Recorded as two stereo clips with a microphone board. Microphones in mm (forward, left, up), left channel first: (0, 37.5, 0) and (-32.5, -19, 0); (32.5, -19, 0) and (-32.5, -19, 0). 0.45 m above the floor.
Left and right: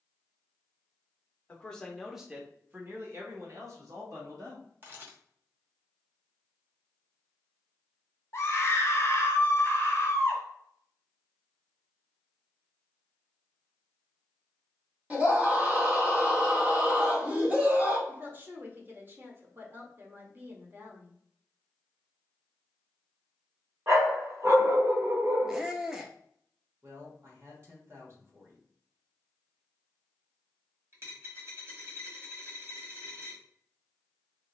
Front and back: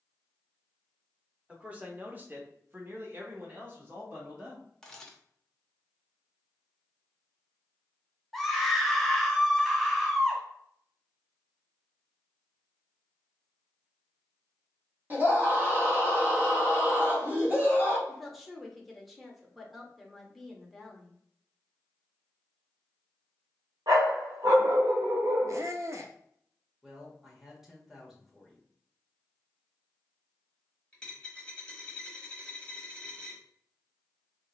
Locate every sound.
1.5 s a man speaking: 115° left, 0.9 m; by 4.7 s 120° right, 1.6 m
4.8 s a camera shutter: 80° right, 0.9 m
8.3 s a scream: 85° left, 1.0 m
15.1 s a scream: 165° right, 1.3 m
18.1 s a woman speaking: 90° right, 0.9 m
23.9 s a dog barking: 170° right, 1.8 m
25.5 s a squeak: 160° left, 0.7 m
26.8 s a woman speaking: 100° right, 1.3 m
30.9 s a dropped coin: 75° right, 1.1 m